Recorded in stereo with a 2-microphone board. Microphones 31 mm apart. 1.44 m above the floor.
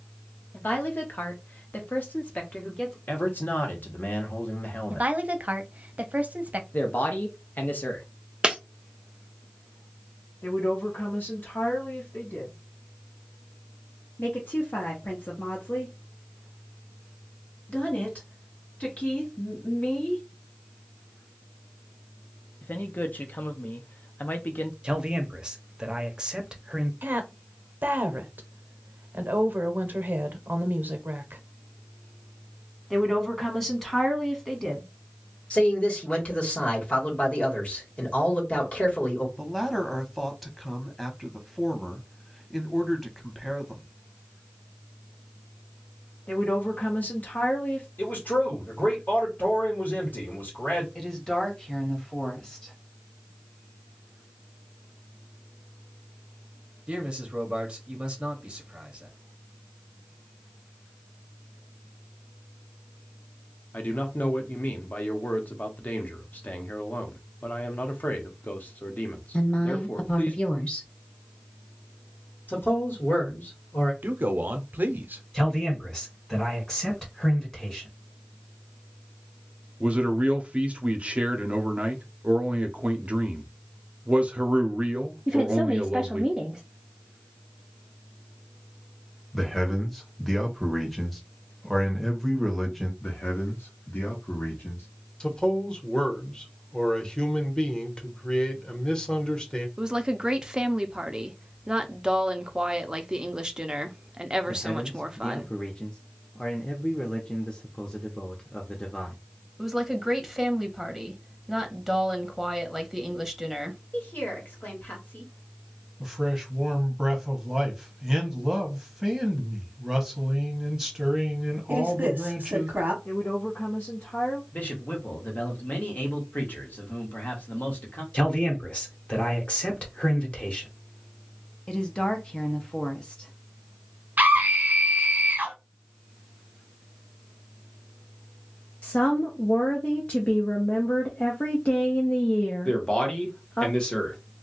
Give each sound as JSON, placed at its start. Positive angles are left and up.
{"t": 0.5, "sound": "a woman speaking", "side_deg": 70, "distance_m": 1.1}
{"t": 3.1, "sound": "a man speaking", "side_deg": 70, "distance_m": 0.9}
{"t": 4.9, "sound": "a woman speaking", "side_deg": -55, "distance_m": 0.6}
{"t": 6.7, "sound": "a man speaking", "side_deg": 65, "distance_m": 0.6}
{"t": 8.4, "sound": "breaking glass", "side_deg": -25, "distance_m": 0.7}
{"t": 10.4, "sound": "a woman speaking", "side_deg": 70, "distance_m": 1.0}
{"t": 14.2, "sound": "a woman speaking", "side_deg": 85, "distance_m": 0.8}
{"t": 17.7, "sound": "a woman speaking", "side_deg": 55, "distance_m": 1.4}
{"t": 22.6, "sound": "a man speaking", "side_deg": 60, "distance_m": 0.6}
{"t": 24.8, "sound": "a man speaking", "side_deg": -20, "distance_m": 0.7}
{"t": 27.0, "sound": "a woman speaking", "side_deg": -70, "distance_m": 0.7}
{"t": 32.9, "sound": "a woman speaking", "side_deg": 15, "distance_m": 1.3}
{"t": 35.5, "sound": "a man speaking", "side_deg": 40, "distance_m": 1.3}
{"t": 39.4, "sound": "a man speaking", "side_deg": 0, "distance_m": 0.8}
{"t": 46.3, "sound": "a woman speaking", "side_deg": 60, "distance_m": 1.1}
{"t": 48.0, "sound": "a man speaking", "side_deg": 75, "distance_m": 1.4}
{"t": 51.0, "sound": "a woman speaking", "side_deg": 20, "distance_m": 1.2}
{"t": 56.9, "sound": "a man speaking", "side_deg": -20, "distance_m": 0.7}
{"t": 63.7, "sound": "a man speaking", "side_deg": 55, "distance_m": 0.8}
{"t": 69.3, "sound": "a woman speaking", "side_deg": 35, "distance_m": 1.0}
{"t": 72.5, "sound": "a man speaking", "side_deg": 85, "distance_m": 1.3}
{"t": 74.0, "sound": "a man speaking", "side_deg": -70, "distance_m": 0.6}
{"t": 75.3, "sound": "a man speaking", "side_deg": 20, "distance_m": 1.4}
{"t": 79.8, "sound": "a man speaking", "side_deg": -35, "distance_m": 0.7}
{"t": 85.3, "sound": "a woman speaking", "side_deg": -5, "distance_m": 0.6}
{"t": 89.3, "sound": "a man speaking", "side_deg": 5, "distance_m": 0.9}
{"t": 93.0, "sound": "a man speaking", "side_deg": 85, "distance_m": 0.8}
{"t": 95.2, "sound": "a man speaking", "side_deg": 20, "distance_m": 0.8}
{"t": 99.8, "sound": "a woman speaking", "side_deg": -20, "distance_m": 0.5}
{"t": 104.5, "sound": "a man speaking", "side_deg": 20, "distance_m": 0.6}
{"t": 109.6, "sound": "a woman speaking", "side_deg": -5, "distance_m": 0.7}
{"t": 113.9, "sound": "a woman speaking", "side_deg": 65, "distance_m": 1.4}
{"t": 116.0, "sound": "a man speaking", "side_deg": -10, "distance_m": 0.9}
{"t": 121.7, "sound": "a woman speaking", "side_deg": -75, "distance_m": 0.7}
{"t": 123.0, "sound": "a woman speaking", "side_deg": 60, "distance_m": 0.9}
{"t": 124.5, "sound": "a man speaking", "side_deg": 65, "distance_m": 1.2}
{"t": 128.1, "sound": "a man speaking", "side_deg": 35, "distance_m": 0.9}
{"t": 131.7, "sound": "a woman speaking", "side_deg": 30, "distance_m": 0.6}
{"t": 134.2, "sound": "a scream", "side_deg": -70, "distance_m": 1.0}
{"t": 138.8, "sound": "a woman speaking", "side_deg": 45, "distance_m": 0.6}
{"t": 142.7, "sound": "a man speaking", "side_deg": 30, "distance_m": 1.0}